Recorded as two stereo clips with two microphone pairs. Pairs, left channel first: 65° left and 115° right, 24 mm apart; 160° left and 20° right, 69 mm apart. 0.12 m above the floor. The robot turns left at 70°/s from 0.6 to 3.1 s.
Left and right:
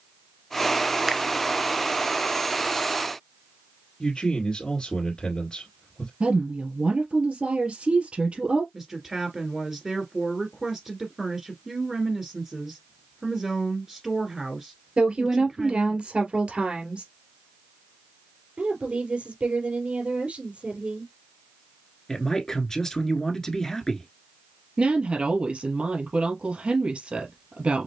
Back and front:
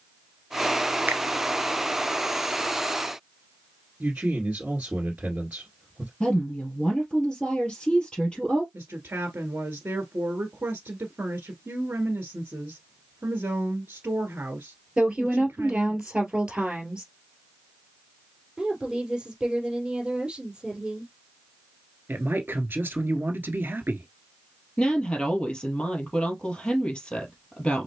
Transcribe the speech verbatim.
Eugene is also in attendance. With Suddenly, a wonderful desire seized her to open. Mister Tappan was therefore requested to furnish a few reminiscences from his own storehouse. So he went up and down several times. I don't believe this is bigger than any other ocean, said he. It might come just when you wanted to be happy. Nan had always in mind what Uncle Henry said about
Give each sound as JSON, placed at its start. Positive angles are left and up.
{"t": 1.1, "sound": "a finger snap", "azimuth_deg": -45, "distance_m": 1.4}
{"t": 4.0, "sound": "a man speaking", "azimuth_deg": 25, "distance_m": 1.8}
{"t": 6.2, "sound": "a woman speaking", "azimuth_deg": -125, "distance_m": 2.5}
{"t": 8.7, "sound": "a woman speaking", "azimuth_deg": -55, "distance_m": 1.5}
{"t": 15.0, "sound": "a woman speaking", "azimuth_deg": -95, "distance_m": 2.0}
{"t": 18.6, "sound": "a woman speaking", "azimuth_deg": -100, "distance_m": 3.5}
{"t": 22.1, "sound": "a man speaking", "azimuth_deg": 10, "distance_m": 1.3}
{"t": 24.8, "sound": "a woman speaking", "azimuth_deg": -130, "distance_m": 2.5}